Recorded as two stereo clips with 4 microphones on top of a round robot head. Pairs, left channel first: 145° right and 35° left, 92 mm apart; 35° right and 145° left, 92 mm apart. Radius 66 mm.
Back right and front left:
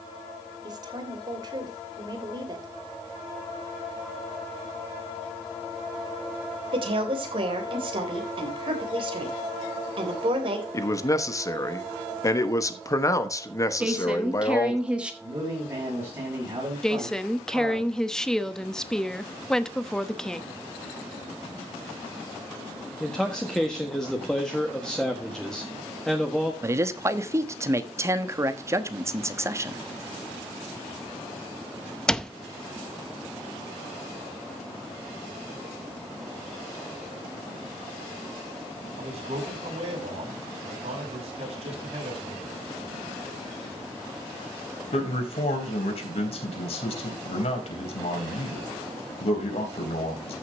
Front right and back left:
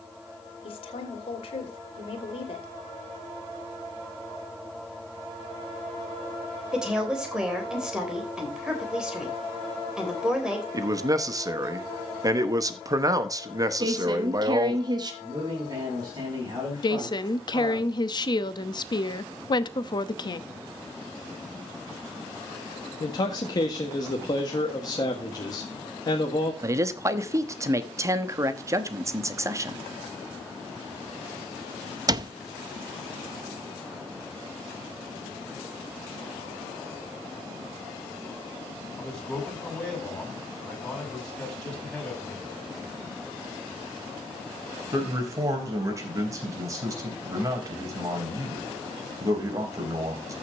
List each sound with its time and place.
0.6 s a woman speaking: 10° right, 2.5 m
6.7 s a woman speaking: 65° left, 3.5 m
10.7 s a man speaking: 175° left, 1.2 m
13.8 s a woman speaking: 110° left, 1.2 m
15.2 s a man speaking: 90° left, 5.5 m
16.8 s a woman speaking: 65° right, 0.9 m
23.0 s a man speaking: 65° right, 1.4 m
26.6 s a man speaking: 90° left, 1.1 m
32.1 s a cupboard door: 135° left, 0.7 m
39.0 s a man speaking: 45° left, 6.5 m
44.9 s a man speaking: 160° right, 3.5 m